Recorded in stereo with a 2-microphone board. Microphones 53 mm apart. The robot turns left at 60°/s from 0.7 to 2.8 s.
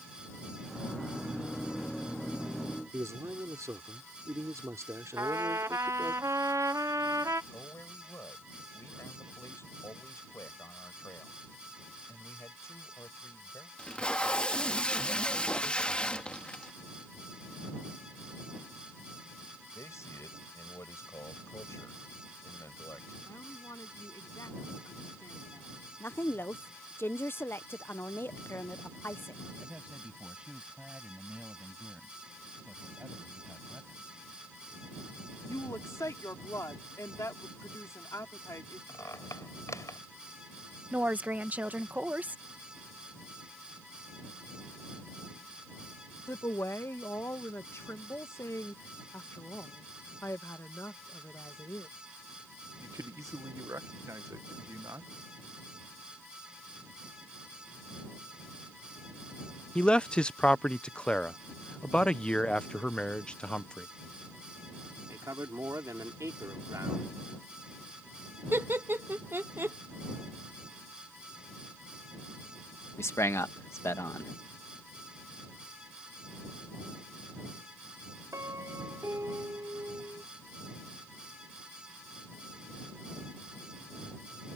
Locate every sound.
2.9 s a man speaking: 70° right (ahead or behind)
5.2 s a trumpet: 60° right (ahead or behind)
7.5 s a man speaking: 55° left (ahead or behind)
13.8 s tape being pulled: 20° left (ahead or behind)
19.8 s a man speaking: 65° left (ahead or behind)
23.2 s a woman speaking: 75° left (ahead or behind)
26.0 s a woman speaking: 45° left (ahead or behind)
29.6 s a man speaking: 20° right (ahead or behind)
35.5 s a woman speaking: 65° left (ahead or behind)
38.9 s a squeak: 75° left (ahead or behind)
40.9 s a woman speaking: 30° right (ahead or behind)
46.3 s a woman speaking: 50° left (ahead or behind)
52.8 s a man speaking: 65° right (ahead or behind)
59.8 s a man speaking: 20° left (ahead or behind)
65.1 s a man speaking: 70° right (ahead or behind)
68.5 s laughter: 40° right (ahead or behind)
73.0 s a man speaking: 60° left (ahead or behind)
78.3 s a piano: 70° right (ahead or behind)